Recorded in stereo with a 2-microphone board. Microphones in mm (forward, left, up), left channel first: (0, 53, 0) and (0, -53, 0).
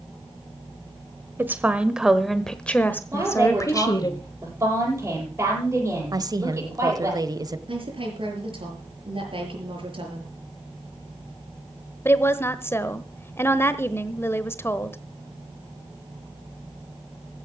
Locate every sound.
1.4 s a woman speaking: 20° right (ahead or behind), 1.2 m; by 4.1 s 40° left (ahead or behind), 1.4 m
3.1 s a woman speaking: 25° right (ahead or behind), 9.5 m
6.1 s a woman speaking: 40° right (ahead or behind), 1.0 m
7.7 s a woman speaking: 55° right (ahead or behind), 6 m
12.1 s a woman speaking: 20° left (ahead or behind), 0.9 m